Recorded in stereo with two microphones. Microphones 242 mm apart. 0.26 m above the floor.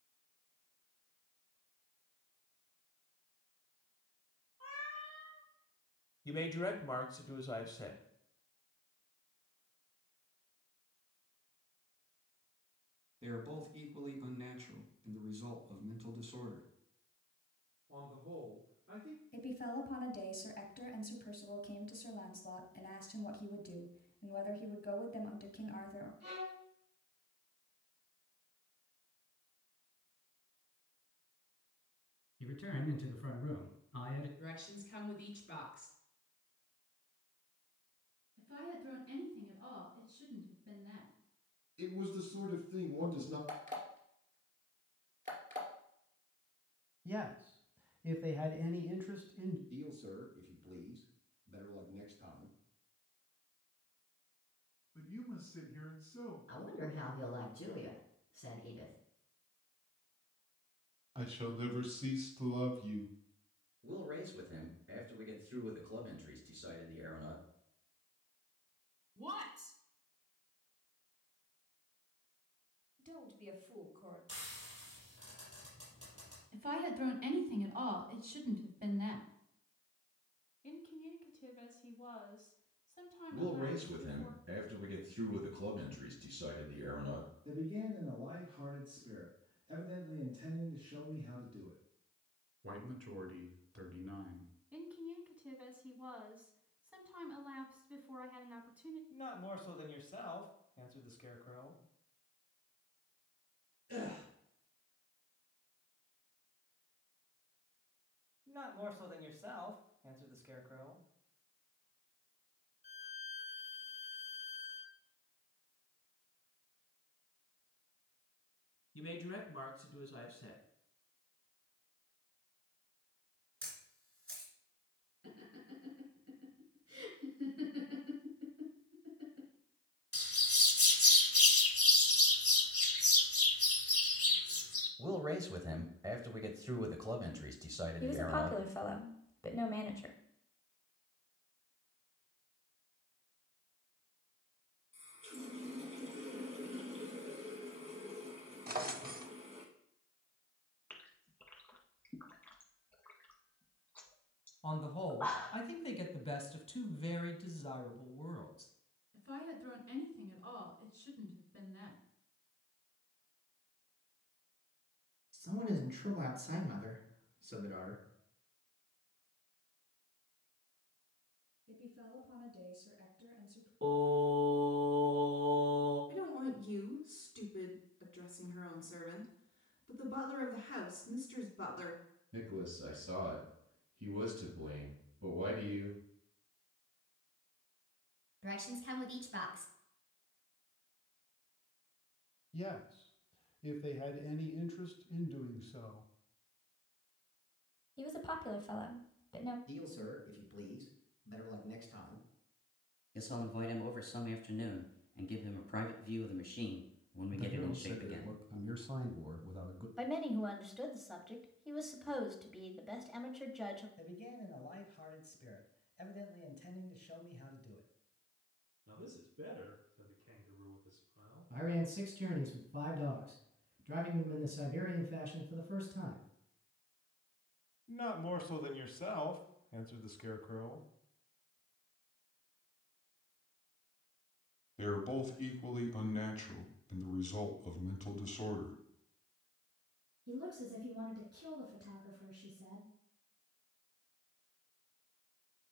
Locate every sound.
4.6 s a cat meowing: 55° left (ahead or behind), 3 m
6.2 s a man speaking: 15° left (ahead or behind), 1.0 m
13.2 s a man speaking: 25° right (ahead or behind), 2 m
17.9 s a man speaking: 60° right (ahead or behind), 4.5 m
19.3 s a woman speaking: 40° left (ahead or behind), 2.0 m
26.2 s a violin: 85° right, 5 m
32.4 s a man speaking: 70° left (ahead or behind), 2.5 m
34.4 s a woman speaking: 45° left (ahead or behind), 3.5 m
38.4 s a woman speaking: 75° right (ahead or behind), 5 m
41.8 s a man speaking: 75° right (ahead or behind), 4.5 m
43.5 s an alarm clock: 30° right (ahead or behind), 2.5 m
47.0 s a man speaking: 10° right (ahead or behind), 1.0 m
49.7 s a man speaking: 45° right (ahead or behind), 3 m
55.0 s a man speaking: 15° left (ahead or behind), 2 m
56.5 s a woman speaking: 55° left (ahead or behind), 2 m
61.1 s a man speaking: 25° right (ahead or behind), 1.5 m
63.8 s a man speaking: 65° right (ahead or behind), 4 m
69.2 s a woman speaking: 25° right (ahead or behind), 1.0 m
73.0 s a woman speaking: 30° right (ahead or behind), 1.7 m
74.3 s frying: 70° right (ahead or behind), 4.5 m
76.5 s a woman speaking: 35° right (ahead or behind), 1.5 m
80.6 s a woman speaking: 30° left (ahead or behind), 1.6 m
83.3 s a man speaking: 75° right (ahead or behind), 4.5 m
87.5 s a man speaking: 30° right (ahead or behind), 2.5 m
92.6 s a man speaking: 65° right (ahead or behind), 2.5 m
94.7 s a woman speaking: 5° right (ahead or behind), 1.6 m
99.1 s a man speaking: 30° left (ahead or behind), 1.4 m
103.9 s a gasp: 70° right (ahead or behind), 3.5 m
108.5 s a man speaking: 10° right (ahead or behind), 1.7 m
112.8 s a violin: 25° right (ahead or behind), 0.6 m
119.0 s a man speaking: 65° left (ahead or behind), 2 m
123.6 s a camera shutter: 55° right (ahead or behind), 3.5 m
125.2 s laughter: 75° right (ahead or behind), 4.5 m
130.1 s a bird: 65° left (ahead or behind), 1.0 m
135.0 s a man speaking: 15° right (ahead or behind), 1.2 m
138.0 s a woman speaking: 10° left (ahead or behind), 1.1 m
144.9 s a running tap: 25° right (ahead or behind), 1.6 m
148.7 s a drawer: 35° right (ahead or behind), 0.6 m
150.9 s a gasp: 5° left (ahead or behind), 1.3 m
154.6 s a man speaking: 25° left (ahead or behind), 1.1 m
159.1 s a woman speaking: 65° right (ahead or behind), 2.5 m
165.3 s a man speaking: 40° right (ahead or behind), 2.5 m
171.7 s a woman speaking: 75° right (ahead or behind), 4.5 m
173.8 s singing: 45° right (ahead or behind), 3 m
176.1 s a woman speaking: 50° left (ahead or behind), 3 m
182.3 s a man speaking: 75° right (ahead or behind), 5 m
188.4 s a woman speaking: 50° right (ahead or behind), 1.6 m
192.5 s a man speaking: 25° left (ahead or behind), 1.1 m
198.0 s a woman speaking: 15° left (ahead or behind), 1.1 m
199.7 s a man speaking: 55° left (ahead or behind), 2.5 m
203.2 s a man speaking: 35° left (ahead or behind), 1.5 m
207.3 s a man speaking: 25° right (ahead or behind), 1.4 m
210.0 s a woman speaking: centre (ahead or behind), 1.5 m
214.0 s a man speaking: 40° left (ahead or behind), 1.5 m
218.9 s a man speaking: 80° right, 4.5 m
221.5 s a man speaking: 45° right (ahead or behind), 1.8 m
227.9 s a man speaking: 35° left (ahead or behind), 1.0 m
234.8 s a man speaking: 30° left (ahead or behind), 1.3 m
240.3 s a woman speaking: 75° right (ahead or behind), 3.5 m